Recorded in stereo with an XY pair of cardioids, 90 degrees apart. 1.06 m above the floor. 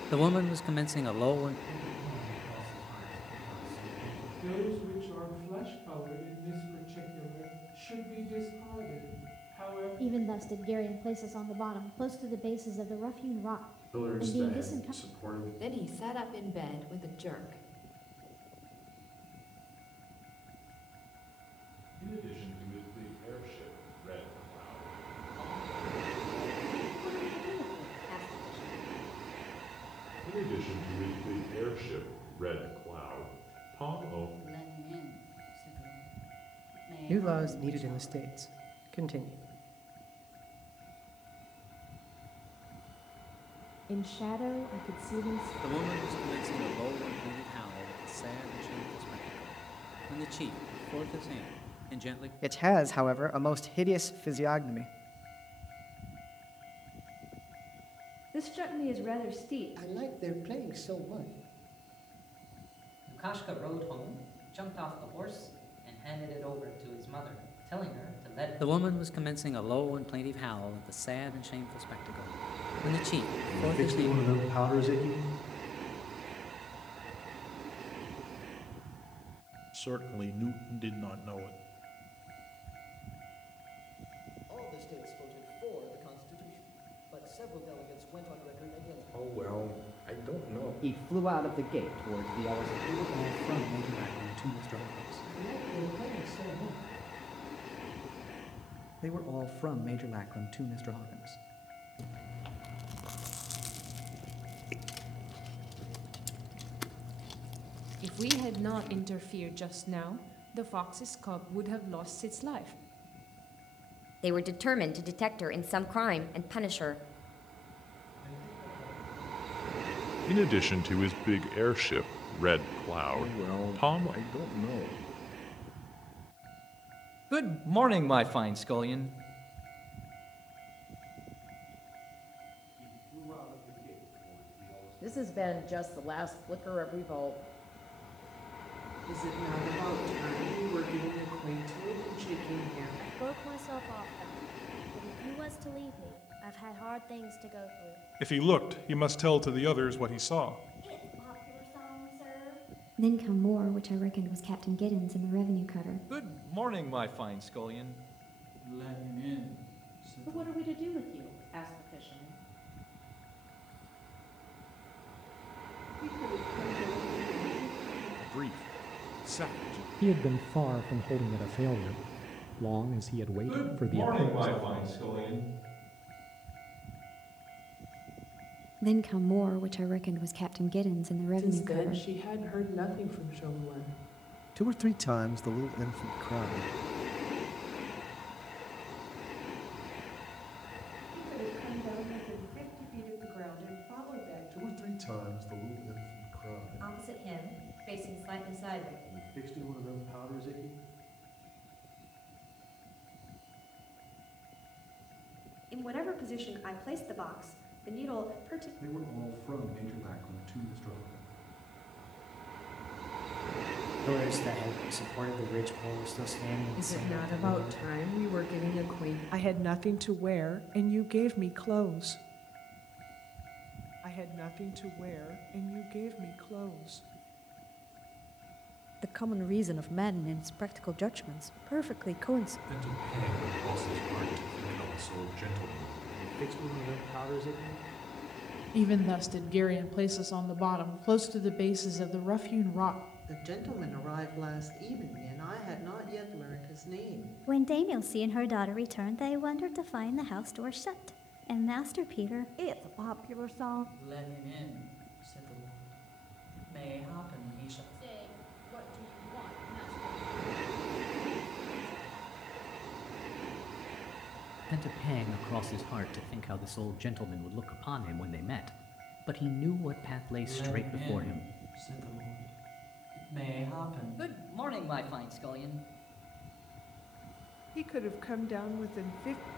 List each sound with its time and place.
0.1 s a man speaking: 30° left, 0.5 m
1.7 s a man speaking: 65° right, 7 m
4.4 s a woman speaking: 15° right, 8.5 m
10.0 s a woman speaking: 25° right, 1.1 m
13.9 s a man speaking: straight ahead, 9.5 m
15.6 s a woman speaking: 40° left, 3 m
22.0 s a man speaking: 50° right, 5 m
26.9 s a woman speaking: 55° left, 2 m
30.2 s a man speaking: 30° right, 3 m
34.4 s a woman speaking: 5° left, 6.5 m
37.1 s a man speaking: 50° right, 1.2 m
43.9 s a woman speaking: 25° left, 1.3 m
45.6 s a man speaking: 25° left, 1.3 m
52.4 s a man speaking: 15° left, 0.6 m
58.3 s a woman speaking: 20° left, 1.7 m
59.8 s a man speaking: 60° right, 2.5 m
63.1 s a man speaking: 20° right, 8 m
68.6 s a man speaking: 65° left, 0.8 m
73.5 s a man speaking: 60° left, 3 m
79.7 s a man speaking: straight ahead, 1.4 m
84.5 s a man speaking: 60° left, 4 m
89.1 s a man speaking: straight ahead, 3.5 m
90.8 s a man speaking: 5° right, 1.3 m
92.9 s a man speaking: 45° left, 2 m
95.3 s a man speaking: 10° left, 6.5 m
99.0 s a man speaking: 40° left, 1.3 m
102.0 s chewing: 35° left, 0.6 m
108.0 s a woman speaking: 65° right, 1.3 m
114.2 s a woman speaking: 65° left, 0.9 m
118.2 s a man speaking: 15° left, 7 m
120.3 s a man speaking: 15° left, 0.5 m
123.1 s a man speaking: 45° left, 1.2 m
127.3 s a man speaking: 10° right, 0.9 m
132.8 s a man speaking: 45° right, 8.5 m
135.0 s a woman speaking: 25° left, 1.1 m
139.1 s a woman speaking: 45° right, 3 m
143.0 s a woman speaking: 20° right, 1.5 m
148.2 s a man speaking: 55° left, 0.7 m
150.8 s a woman speaking: 50° left, 4 m
153.0 s a woman speaking: 50° right, 1.3 m
156.1 s a man speaking: 25° right, 1.2 m
158.6 s a woman speaking: 45° right, 7.5 m
160.3 s a woman speaking: 15° right, 2.5 m
166.0 s a woman speaking: 55° right, 2.5 m
168.2 s a man speaking: 40° left, 1.0 m
170.0 s a man speaking: 20° right, 0.7 m
173.5 s a man speaking: 60° right, 9 m
178.8 s a woman speaking: 20° right, 0.7 m
181.4 s a woman speaking: 70° left, 2.5 m
184.6 s a man speaking: 10° left, 0.5 m
191.1 s a woman speaking: 60° right, 6 m
194.5 s a man speaking: 10° right, 5 m
196.8 s a woman speaking: 35° right, 6.5 m
199.1 s a man speaking: 30° right, 3 m
205.7 s a woman speaking: 15° left, 2.5 m
208.8 s a man speaking: 15° right, 8 m
214.1 s a man speaking: 15° right, 2.0 m
216.8 s a woman speaking: 65° left, 1.2 m
219.3 s a woman speaking: 70° right, 0.7 m
224.0 s a woman speaking: 55° right, 1.2 m
229.0 s a woman speaking: 5° right, 0.6 m
232.7 s a man speaking: 55° right, 3.5 m
236.1 s a man speaking: 10° right, 2.5 m
238.7 s a woman speaking: 60° left, 1.3 m
243.3 s a woman speaking: 45° right, 3.5 m
247.5 s a woman speaking: 55° left, 0.7 m
252.6 s a woman speaking: 65° right, 0.5 m
253.9 s a woman speaking: 30° right, 4.5 m
257.9 s a woman speaking: 15° right, 8 m
264.7 s a man speaking: 55° left, 0.8 m
270.4 s a woman speaking: 15° right, 9 m
274.2 s a man speaking: 65° left, 2.5 m
277.8 s a woman speaking: 50° left, 1.3 m